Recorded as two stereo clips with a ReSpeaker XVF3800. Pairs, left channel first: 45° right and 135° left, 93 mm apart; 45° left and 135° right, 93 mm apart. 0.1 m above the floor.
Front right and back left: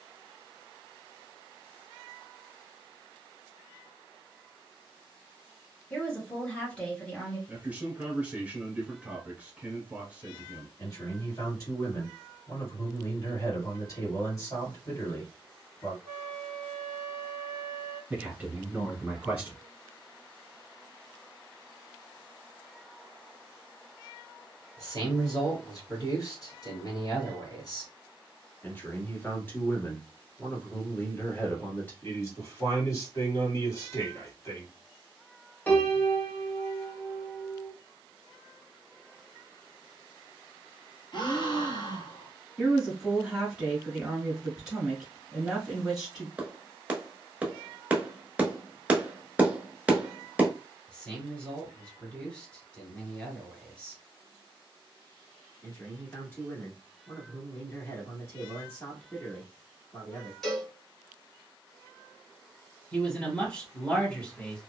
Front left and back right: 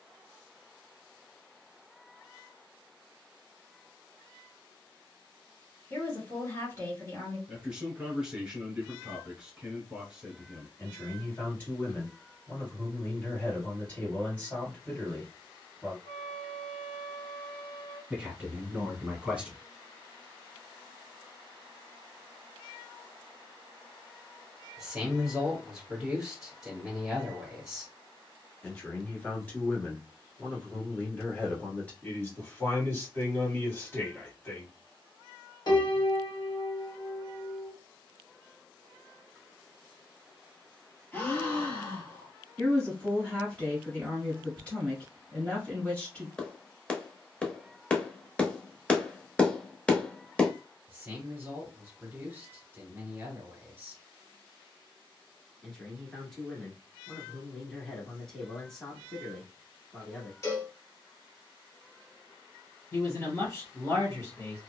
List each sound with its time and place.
5.9 s a woman speaking: 20° left, 1.8 m
7.5 s a man speaking: 160° left, 1.4 m
10.8 s a man speaking: 20° right, 2 m
16.1 s a flute: 35° left, 0.8 m
18.1 s a man speaking: 175° left, 1.5 m
24.8 s a man speaking: 55° right, 1.8 m
28.6 s a man speaking: 5° right, 1.2 m
32.0 s a man speaking: 15° right, 1.9 m
35.7 s a piano: 20° left, 1.2 m
41.1 s a gasp: 20° right, 0.8 m
42.6 s a woman speaking: 65° left, 1.5 m
46.4 s a clap: 95° left, 0.9 m
50.9 s a man speaking: 105° right, 1.3 m
55.6 s a man speaking: 30° right, 1.2 m
60.4 s a cowbell: 35° left, 1.6 m
62.9 s a man speaking: 30° left, 1.7 m